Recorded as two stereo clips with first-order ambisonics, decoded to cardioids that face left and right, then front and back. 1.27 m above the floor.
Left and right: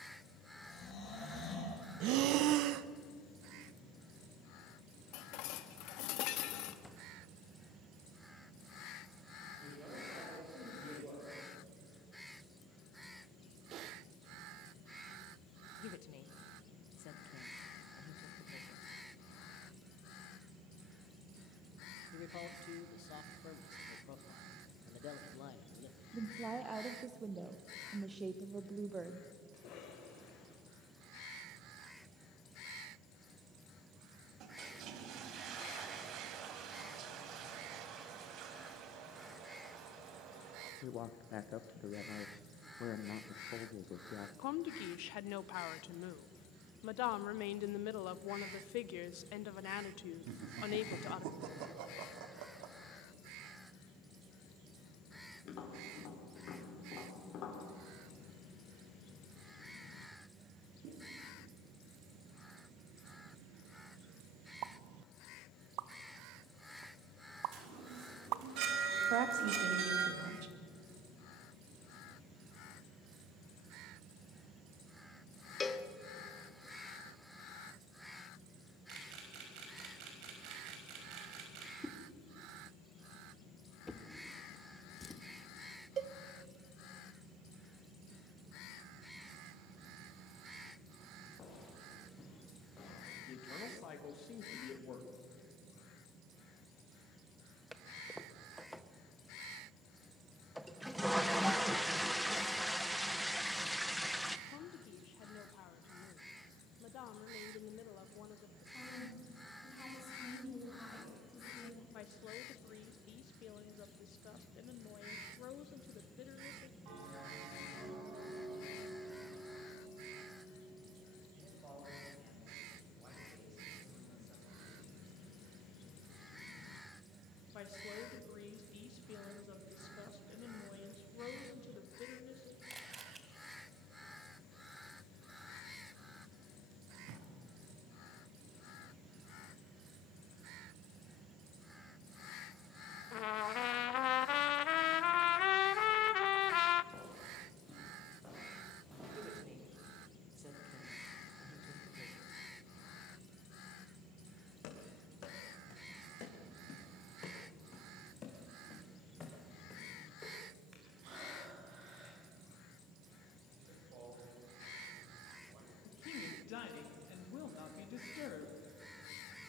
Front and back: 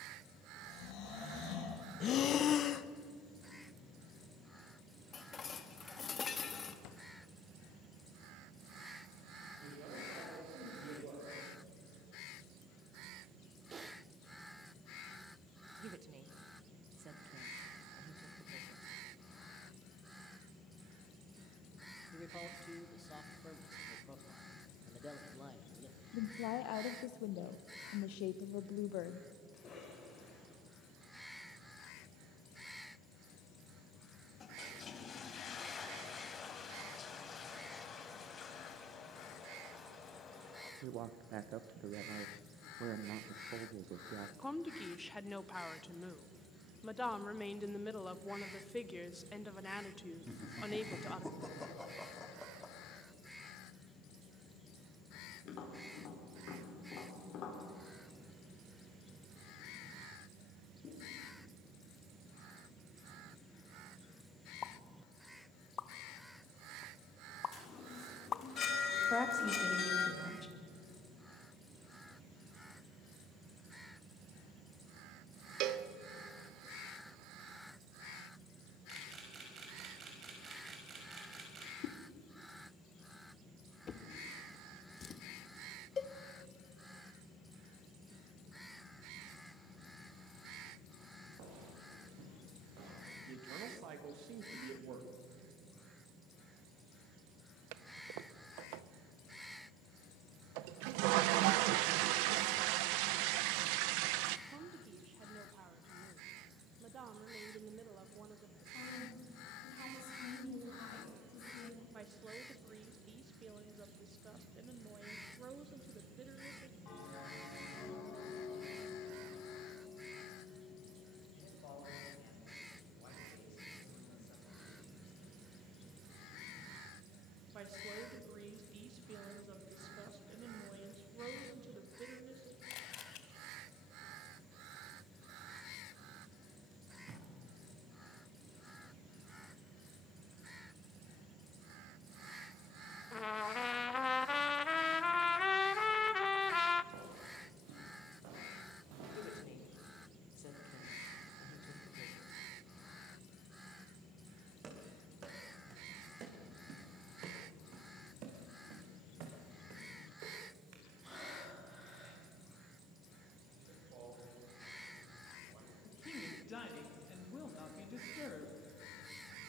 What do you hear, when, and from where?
0.6 s snoring: 30° left, 8.5 m
2.0 s breathing: 55° right, 0.7 m
5.1 s dishes clattering: 70° left, 1.5 m
6.8 s a drawer: 5° right, 0.9 m
9.6 s a man speaking: 155° right, 8 m
13.7 s typing on a keyboard: 120° right, 0.6 m
15.8 s a woman speaking: 120° left, 0.9 m
22.1 s a man speaking: 85° left, 0.9 m
26.1 s a woman speaking: 15° right, 0.8 m
29.5 s a cough: 60° left, 5.5 m
34.4 s a toilet flushing: 60° right, 1.7 m
40.8 s a man speaking: 140° left, 0.7 m
44.4 s a woman speaking: 85° left, 0.7 m
50.2 s laughter: 85° right, 2.5 m
55.5 s tapping: 45° left, 5 m
60.8 s a thud: 60° right, 7.5 m
64.6 s a pop: 65° right, 0.7 m
67.5 s a chime: 60° right, 3 m
69.1 s a woman speaking: 80° right, 2.5 m
75.6 s a cowbell: 165° left, 1.0 m
78.9 s a camera shutter: 120° right, 5.5 m
81.8 s a whoosh: straight ahead, 1.8 m
83.9 s a drawer: 15° left, 0.9 m
86.0 s a cowbell: 55° right, 0.7 m
91.4 s footsteps: 160° left, 9 m; by 93.1 s 165° left, 9.5 m
93.3 s a man speaking: 145° left, 2.5 m
97.7 s a toilet flushing: 175° right, 0.7 m
104.5 s a woman speaking: 125° left, 0.9 m
108.7 s a woman speaking: 15° left, 8.5 m
111.9 s a woman speaking: 120° left, 0.7 m
116.8 s a bell: 55° right, 8.5 m
121.3 s a man speaking: 20° right, 7 m
127.5 s a woman speaking: 130° left, 2 m
132.7 s a camera shutter: 15° right, 1.7 m
136.7 s tape being pulled: 125° right, 3.5 m
143.1 s a trumpet: 70° left, 0.5 m
146.9 s footsteps: 170° left, 5.5 m; by 149.8 s 160° right, 8.5 m
149.1 s a woman speaking: 15° right, 3.5 m
154.6 s running footsteps: 115° left, 3.5 m; by 160.8 s 170° left, 4.5 m
161.0 s breathing: 95° right, 9.5 m
163.6 s a man speaking: 135° right, 7 m
165.8 s a woman speaking: 70° left, 2.5 m